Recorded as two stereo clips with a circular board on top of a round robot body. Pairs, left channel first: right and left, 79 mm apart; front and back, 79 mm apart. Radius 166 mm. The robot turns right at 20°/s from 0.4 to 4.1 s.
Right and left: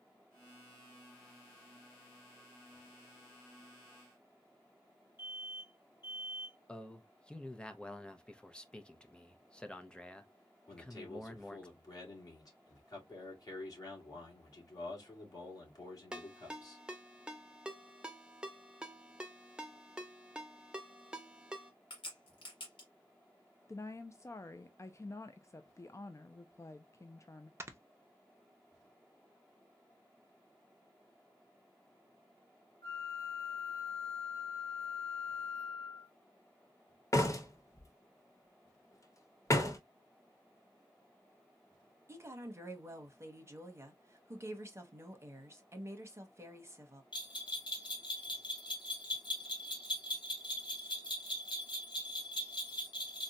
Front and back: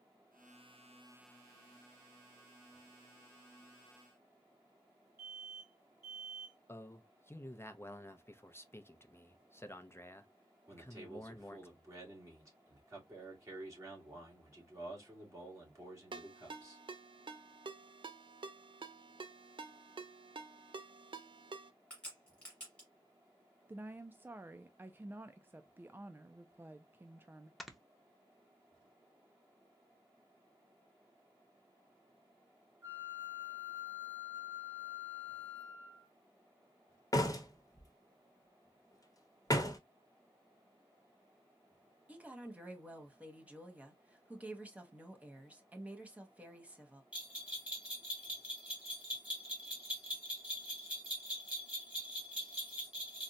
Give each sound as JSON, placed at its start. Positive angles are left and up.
{"t": 5.2, "sound": "an alarm", "azimuth_deg": -120, "distance_m": 3.0}
{"t": 6.7, "sound": "a man speaking", "azimuth_deg": -20, "distance_m": 0.8}
{"t": 10.7, "sound": "a man speaking", "azimuth_deg": -130, "distance_m": 2.5}
{"t": 16.1, "sound": "a ringtone", "azimuth_deg": 170, "distance_m": 0.6}
{"t": 21.9, "sound": "a crack", "azimuth_deg": -80, "distance_m": 1.2}
{"t": 23.7, "sound": "a woman speaking", "azimuth_deg": -125, "distance_m": 0.5}
{"t": 27.6, "sound": "snoring", "azimuth_deg": 90, "distance_m": 0.8}
{"t": 32.8, "sound": "a flute", "azimuth_deg": -115, "distance_m": 2.5}
{"t": 37.1, "sound": "a door slam", "azimuth_deg": -40, "distance_m": 1.0}
{"t": 42.1, "sound": "a woman speaking", "azimuth_deg": 120, "distance_m": 1.1}
{"t": 47.1, "sound": "a bell", "azimuth_deg": -105, "distance_m": 2.0}